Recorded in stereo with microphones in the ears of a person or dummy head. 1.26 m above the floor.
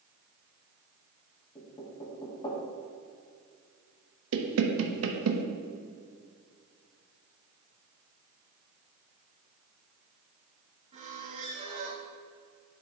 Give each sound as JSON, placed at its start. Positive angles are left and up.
{"t": 1.6, "sound": "knocking", "side_deg": 25, "distance_m": 1.2}
{"t": 4.3, "sound": "knocking", "side_deg": -80, "distance_m": 0.8}
{"t": 10.9, "sound": "a squeak", "side_deg": -35, "distance_m": 0.8}